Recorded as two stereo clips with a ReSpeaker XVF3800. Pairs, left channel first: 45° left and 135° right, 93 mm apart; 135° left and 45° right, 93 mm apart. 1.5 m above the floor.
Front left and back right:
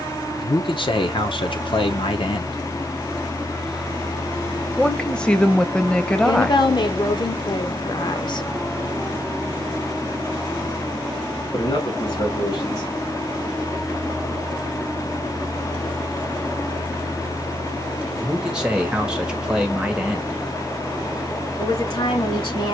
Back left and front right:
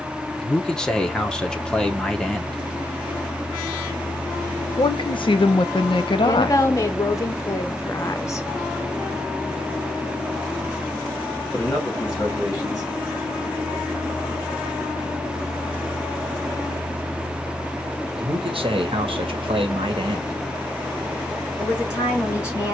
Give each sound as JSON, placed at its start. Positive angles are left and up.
{"t": 0.4, "sound": "a man speaking", "azimuth_deg": 55, "distance_m": 0.8}
{"t": 4.8, "sound": "a woman speaking", "azimuth_deg": 125, "distance_m": 0.6}
{"t": 6.2, "sound": "a woman speaking", "azimuth_deg": 80, "distance_m": 0.7}
{"t": 11.5, "sound": "a man speaking", "azimuth_deg": 75, "distance_m": 2.5}
{"t": 18.1, "sound": "a man speaking", "azimuth_deg": -55, "distance_m": 1.1}
{"t": 21.6, "sound": "a woman speaking", "azimuth_deg": 70, "distance_m": 3.5}